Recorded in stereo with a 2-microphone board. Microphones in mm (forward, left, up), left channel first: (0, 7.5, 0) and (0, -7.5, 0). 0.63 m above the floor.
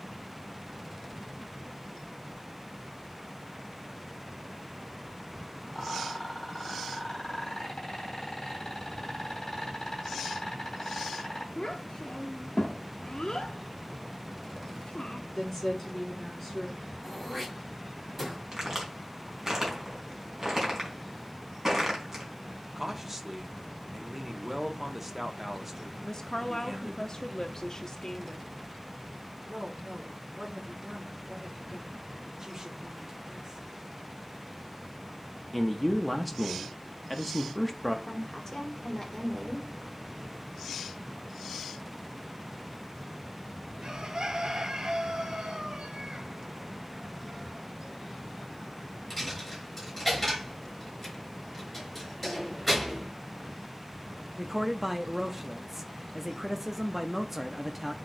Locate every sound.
5.8 s a rattle: 20° left (ahead or behind), 4.5 m
11.6 s a child speaking: 55° left (ahead or behind), 0.7 m
15.3 s a woman speaking: 10° left (ahead or behind), 5 m
17.0 s throat clearing: centre (ahead or behind), 4.5 m
18.5 s a crack: 25° right (ahead or behind), 3 m
22.8 s a man speaking: 20° right (ahead or behind), 0.9 m
26.0 s a woman speaking: 30° left (ahead or behind), 0.6 m
29.5 s a woman speaking: 35° right (ahead or behind), 2 m
35.5 s a man speaking: 5° right (ahead or behind), 0.7 m
38.1 s a woman speaking: 25° left (ahead or behind), 2.5 m
43.8 s a bird: 45° right (ahead or behind), 0.8 m
49.1 s a dropped coin: centre (ahead or behind), 5 m
54.4 s a man speaking: 15° right (ahead or behind), 0.6 m